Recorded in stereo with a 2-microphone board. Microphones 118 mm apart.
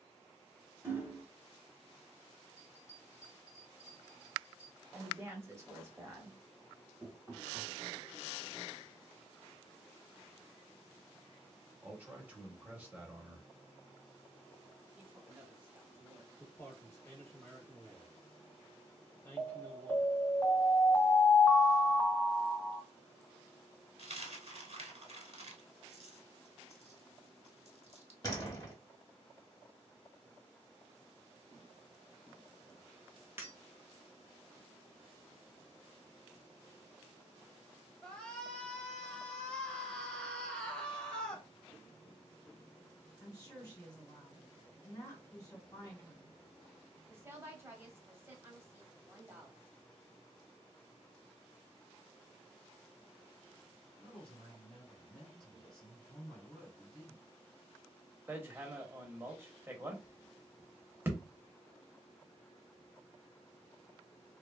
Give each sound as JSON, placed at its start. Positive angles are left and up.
{"t": 0.8, "sound": "hammering", "side_deg": -20, "distance_m": 0.7}
{"t": 2.6, "sound": "a bell", "side_deg": 30, "distance_m": 1.1}
{"t": 4.9, "sound": "a woman speaking", "side_deg": -25, "distance_m": 0.9}
{"t": 7.0, "sound": "knocking", "side_deg": -10, "distance_m": 1.3}
{"t": 11.8, "sound": "a man speaking", "side_deg": -15, "distance_m": 1.0}
{"t": 14.9, "sound": "a man speaking", "side_deg": -15, "distance_m": 1.4}
{"t": 16.4, "sound": "a man speaking", "side_deg": 20, "distance_m": 1.0}
{"t": 19.4, "sound": "an alarm", "side_deg": 25, "distance_m": 2.0}
{"t": 24.0, "sound": "a dropped coin", "side_deg": -65, "distance_m": 0.7}
{"t": 28.2, "sound": "a door slam", "side_deg": 30, "distance_m": 0.9}
{"t": 33.4, "sound": "breaking glass", "side_deg": -20, "distance_m": 0.8}
{"t": 38.0, "sound": "a shout", "side_deg": 10, "distance_m": 1.0}
{"t": 43.2, "sound": "a woman speaking", "side_deg": 30, "distance_m": 1.9}
{"t": 47.1, "sound": "a woman speaking", "side_deg": -20, "distance_m": 1.0}
{"t": 54.0, "sound": "a man speaking", "side_deg": 10, "distance_m": 1.8}
{"t": 58.3, "sound": "hammering", "side_deg": -20, "distance_m": 0.7}